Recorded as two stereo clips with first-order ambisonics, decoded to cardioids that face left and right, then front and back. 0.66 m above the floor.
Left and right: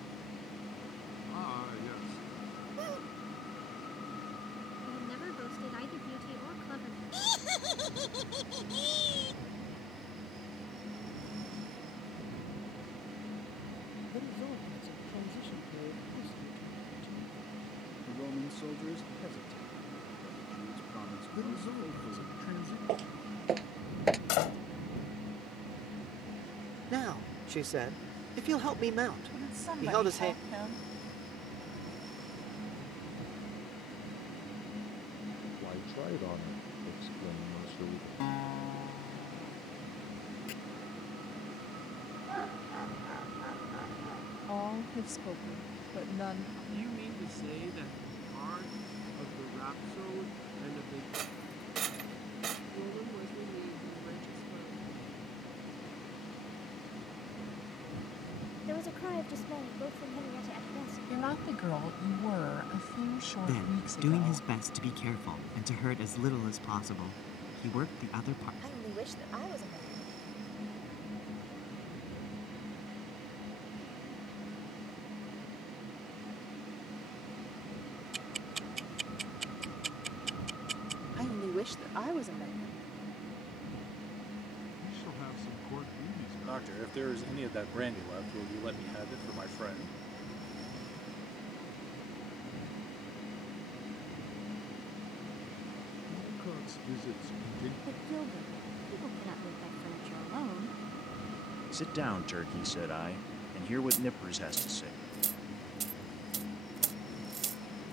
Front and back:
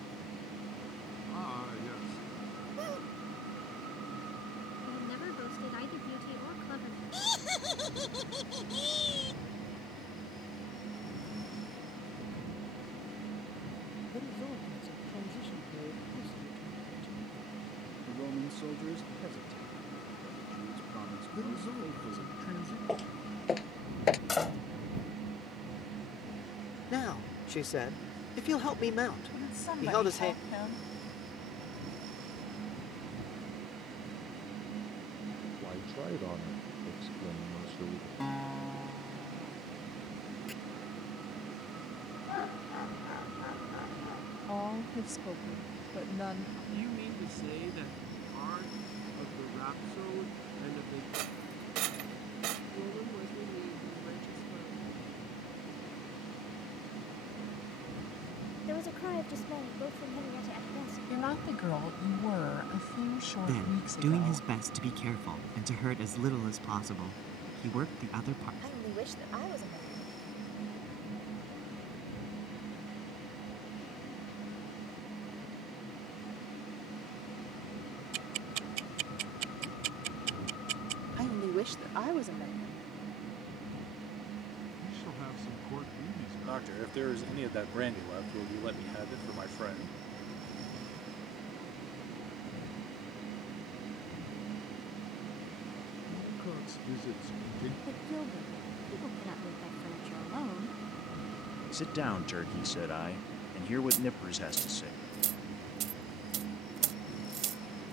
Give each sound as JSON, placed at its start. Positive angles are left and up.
{"t": 1.3, "sound": "a man speaking", "azimuth_deg": 85}
{"t": 2.8, "sound": "a squeak", "azimuth_deg": -130}
{"t": 4.9, "sound": "a woman speaking", "azimuth_deg": 20}
{"t": 7.1, "sound": "laughter", "azimuth_deg": 65}
{"t": 14.1, "sound": "a man speaking", "azimuth_deg": 75}
{"t": 18.1, "sound": "a man speaking", "azimuth_deg": 165}
{"t": 21.3, "sound": "a man speaking", "azimuth_deg": 70}
{"t": 22.9, "sound": "footsteps", "azimuth_deg": -80}
{"t": 24.3, "sound": "a door slam", "azimuth_deg": 75}
{"t": 26.9, "sound": "a man speaking", "azimuth_deg": -45}
{"t": 29.3, "sound": "a woman speaking", "azimuth_deg": -25}
{"t": 35.6, "sound": "a man speaking", "azimuth_deg": 110}
{"t": 38.2, "sound": "a guitar", "azimuth_deg": 85}
{"t": 40.5, "sound": "chopping", "azimuth_deg": 90}
{"t": 42.3, "sound": "laughter", "azimuth_deg": -20}
{"t": 44.5, "sound": "a woman speaking", "azimuth_deg": 70}
{"t": 46.7, "sound": "a man speaking", "azimuth_deg": -160}
{"t": 51.1, "sound": "a rattle", "azimuth_deg": -150}
{"t": 52.7, "sound": "a woman speaking", "azimuth_deg": -135}
{"t": 58.7, "sound": "a woman speaking", "azimuth_deg": 30}
{"t": 61.1, "sound": "a woman speaking", "azimuth_deg": 40}
{"t": 63.5, "sound": "a man speaking", "azimuth_deg": 125}
{"t": 68.6, "sound": "a woman speaking", "azimuth_deg": -160}
{"t": 78.1, "sound": "ticking", "azimuth_deg": -160}
{"t": 81.2, "sound": "a woman speaking", "azimuth_deg": -170}
{"t": 84.8, "sound": "a man speaking", "azimuth_deg": 130}
{"t": 86.5, "sound": "a man speaking", "azimuth_deg": -160}
{"t": 96.1, "sound": "a man speaking", "azimuth_deg": 40}
{"t": 97.9, "sound": "a woman speaking", "azimuth_deg": -100}
{"t": 101.7, "sound": "a man speaking", "azimuth_deg": 5}
{"t": 103.9, "sound": "a dropped coin", "azimuth_deg": -150}